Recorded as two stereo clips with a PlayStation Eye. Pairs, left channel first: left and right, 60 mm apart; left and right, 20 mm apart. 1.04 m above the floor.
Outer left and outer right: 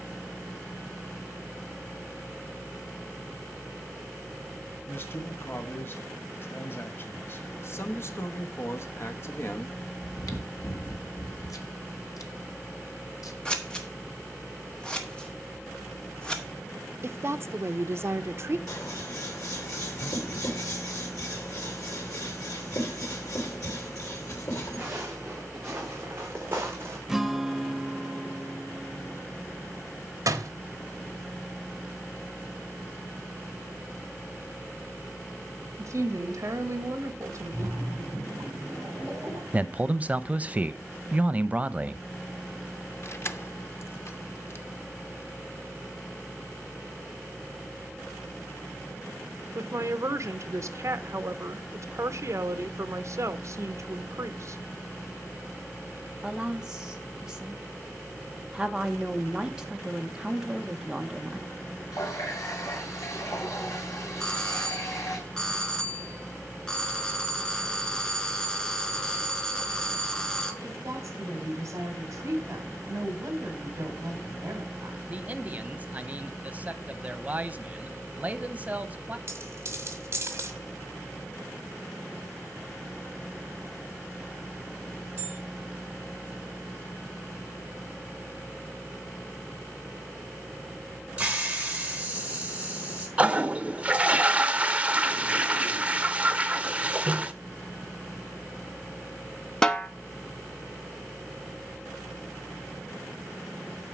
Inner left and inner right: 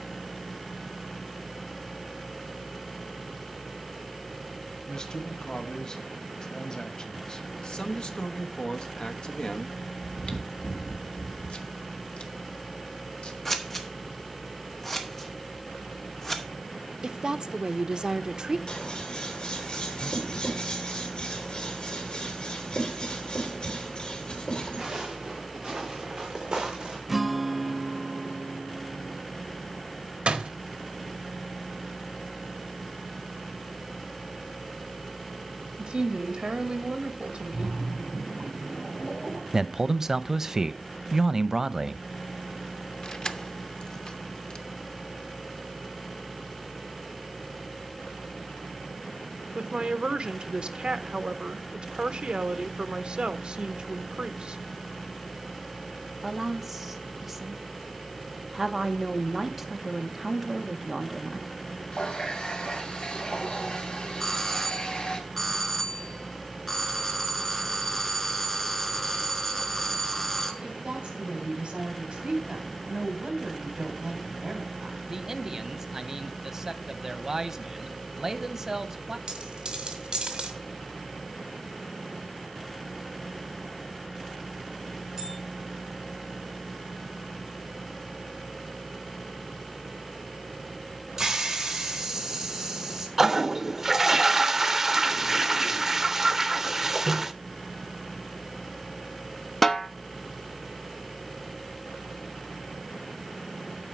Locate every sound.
4.9 s a man speaking: 40° left (ahead or behind), 1.1 m
7.6 s a man speaking: 50° left (ahead or behind), 1.0 m
10.0 s chewing: 75° left (ahead or behind), 1.1 m
13.4 s scissors: 15° left (ahead or behind), 1.3 m
17.0 s a woman speaking: 45° right (ahead or behind), 0.5 m
18.7 s scissors: 80° left, 2.5 m
24.8 s footsteps: 25° right (ahead or behind), 4.5 m; by 27.0 s 45° right (ahead or behind), 2.5 m
27.1 s a guitar: 5° right (ahead or behind), 0.5 m
30.3 s a door slam: 70° right (ahead or behind), 1.1 m
35.8 s a woman speaking: 55° right (ahead or behind), 1.6 m
37.5 s a splash: 35° right (ahead or behind), 5.5 m
39.5 s a man speaking: 25° right (ahead or behind), 0.5 m
43.0 s keys jangling: 45° left (ahead or behind), 0.6 m
49.5 s a woman speaking: 55° right (ahead or behind), 0.7 m
56.2 s a woman speaking: 10° right (ahead or behind), 1.0 m
61.9 s a running tap: 75° left (ahead or behind), 2.0 m
64.2 s a doorbell: 15° left (ahead or behind), 1.3 m
70.6 s a woman speaking: 55° right (ahead or behind), 4 m
75.1 s a man speaking: 25° right (ahead or behind), 0.6 m
79.3 s a dropped coin: 45° right (ahead or behind), 1.6 m
85.2 s a bell: 30° right (ahead or behind), 4 m
91.2 s a hiss: 20° right (ahead or behind), 1.4 m
93.2 s a toilet flushing: 20° right (ahead or behind), 0.5 m
99.6 s a snare drum: 10° left (ahead or behind), 0.6 m